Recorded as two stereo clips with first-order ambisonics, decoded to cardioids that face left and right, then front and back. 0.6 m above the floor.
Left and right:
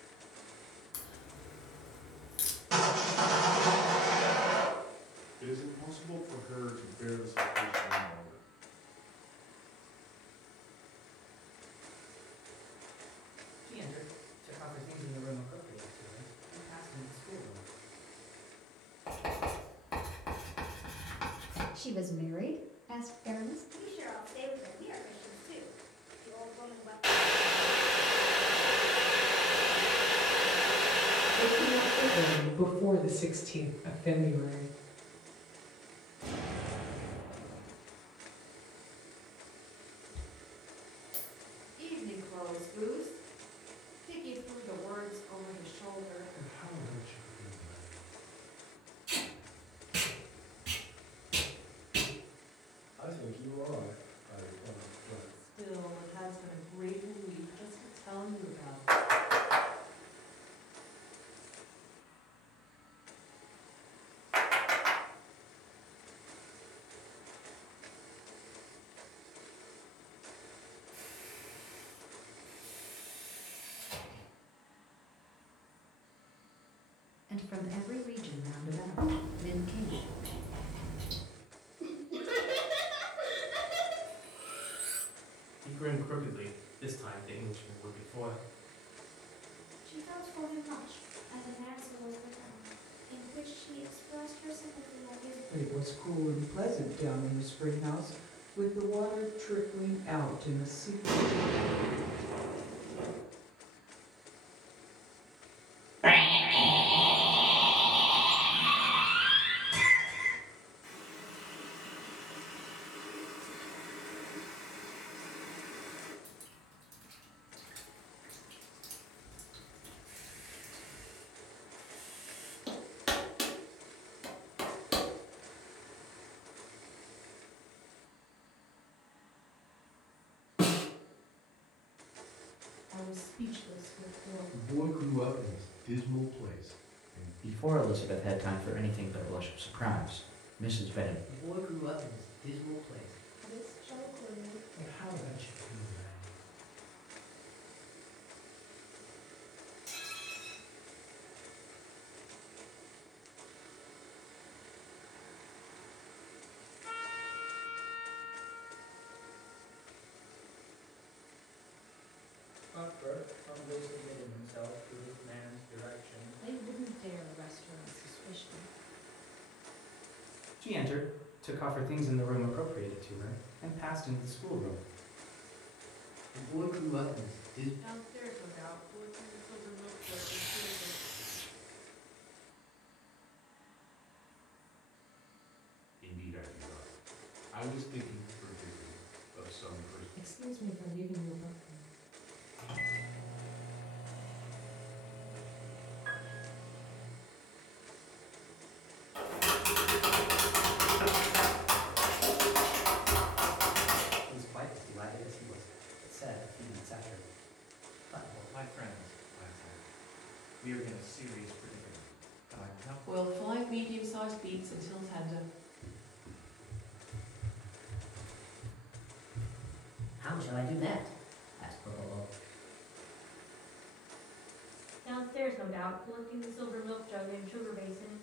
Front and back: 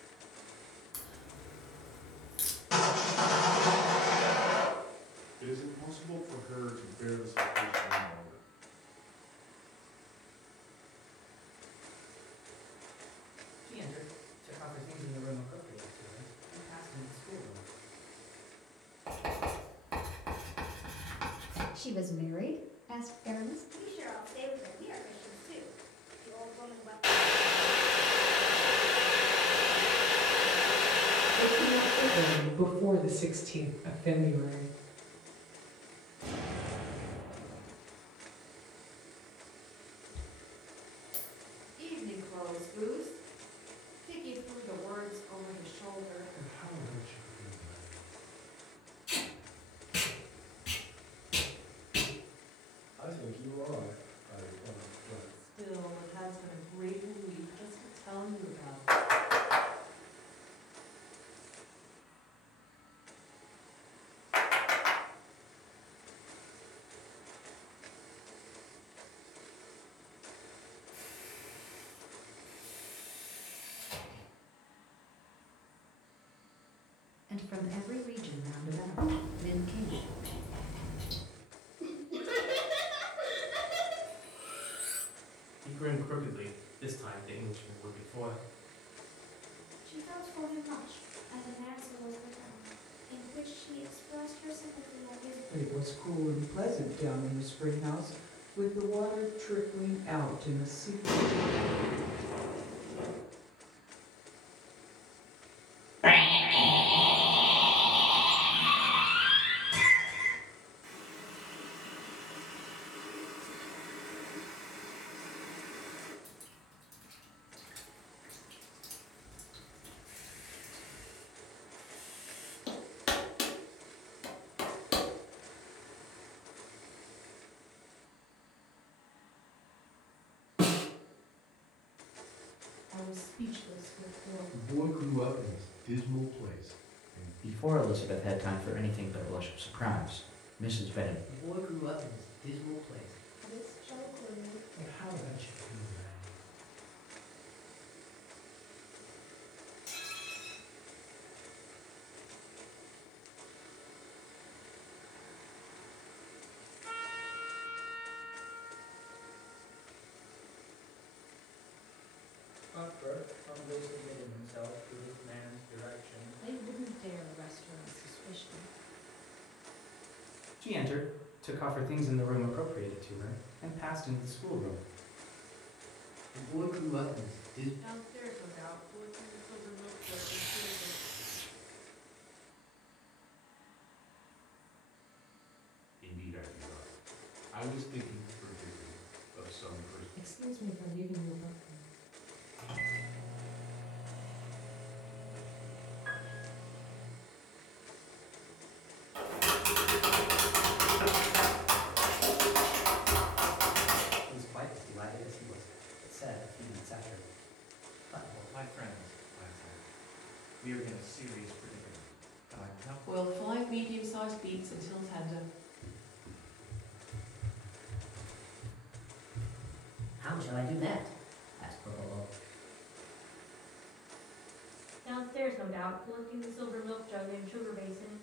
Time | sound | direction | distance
0.9 | a crack | 75° left | 0.5 m
2.7 | sawing | 50° right | 0.7 m
5.4 | a man speaking | 175° left | 1.0 m
7.4 | a clap | 25° left | 0.7 m
13.7 | a man speaking | 120° right | 0.9 m
19.1 | writing | 145° left | 0.8 m
21.7 | a woman speaking | 75° right | 1.1 m
23.7 | a woman speaking | 75° left | 0.8 m
27.0 | boiling | 15° left | 0.5 m
31.4 | a woman speaking | 150° left | 1.1 m
36.2 | an explosion | 150° right | 0.7 m
40.1 | a dropped coin | 35° left | 0.9 m
41.8 | a woman speaking | 140° right | 0.7 m
46.4 | a man speaking | 115° left | 0.6 m
49.1 | tape being pulled | 55° right | 1.1 m
53.0 | a man speaking | 110° left | 1.2 m
55.3 | a woman speaking | 115° left | 0.8 m
58.9 | a clap | 55° right | 1.6 m
64.3 | a clap | 25° right | 0.9 m
70.9 | a squeak | 40° right | 1.1 m
77.3 | a woman speaking | 170° left | 0.6 m
79.0 | chewing | 70° right | 0.9 m
81.8 | laughter | 120° right | 0.7 m
84.1 | cutlery clinking | 65° right | 0.8 m
85.7 | a man speaking | 150° right | 0.9 m
89.8 | a woman speaking | 50° right | 1.3 m
95.5 | a woman speaking | 135° right | 1.0 m
101.0 | an explosion | 55° right | 0.6 m
106.0 | a scream | 20° right | 0.9 m
110.8 | a running tap | 135° left | 1.2 m
116.2 | dripping | 105° right | 1.1 m
120.0 | a squeak | 45° right | 1.3 m
122.7 | hammering | straight ahead | 0.5 m
130.6 | a snare drum | 145° left | 1.4 m
132.9 | a woman speaking | 175° right | 1.5 m
134.5 | a man speaking | 175° left | 1.4 m
137.4 | a man speaking | 25° right | 0.6 m
141.3 | a man speaking | 25° left | 0.8 m
143.4 | a woman speaking | 105° left | 1.2 m
144.8 | a man speaking | 105° left | 0.8 m
149.9 | dishes clattering | 15° right | 1.4 m
156.8 | a trumpet | 145° left | 0.8 m
162.7 | a man speaking | 45° right | 1.2 m
166.4 | a woman speaking | 95° right | 0.9 m
170.6 | a man speaking | 40° left | 0.6 m
176.3 | a man speaking | 100° left | 0.8 m
177.8 | a woman speaking | 175° right | 1.7 m
180.0 | tearing paper | 175° left | 0.7 m
186.0 | a man speaking | 45° left | 0.8 m
190.2 | a woman speaking | 155° left | 1.6 m
192.6 | a microwave | 80° left | 0.5 m
196.1 | a piano | 95° right | 1.0 m
199.2 | tapping | 170° right | 0.8 m
204.2 | a man speaking | 55° right | 1.0 m
208.5 | a man speaking | 100° left | 0.6 m
213.1 | a woman speaking | 10° right | 1.6 m
215.8 | a cupboard door | 175° right | 1.2 m
220.2 | a man speaking | 125° left | 0.6 m
225.1 | a woman speaking | 120° left | 1.1 m